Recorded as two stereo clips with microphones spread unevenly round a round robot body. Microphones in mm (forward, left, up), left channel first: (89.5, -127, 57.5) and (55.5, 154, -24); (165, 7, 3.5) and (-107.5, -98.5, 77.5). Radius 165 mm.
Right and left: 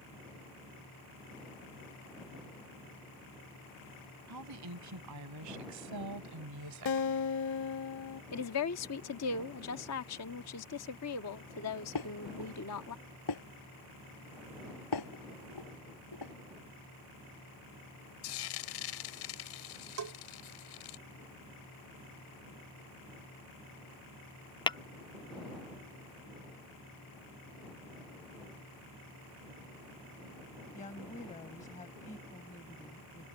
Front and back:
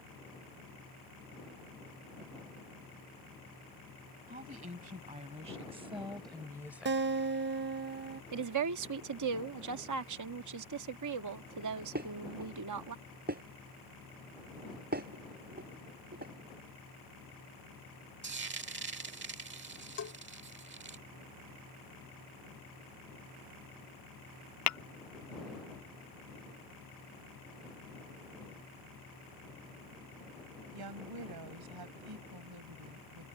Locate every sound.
4.3 s a woman speaking: 135° left; by 7.1 s 105° left
6.8 s a guitar: 115° right
8.3 s a woman speaking: 130° right
11.9 s dishes clattering: 100° right
18.2 s frying: 105° right
20.0 s a bell: 75° left
24.7 s tapping: 5° right
30.7 s a woman speaking: 155° right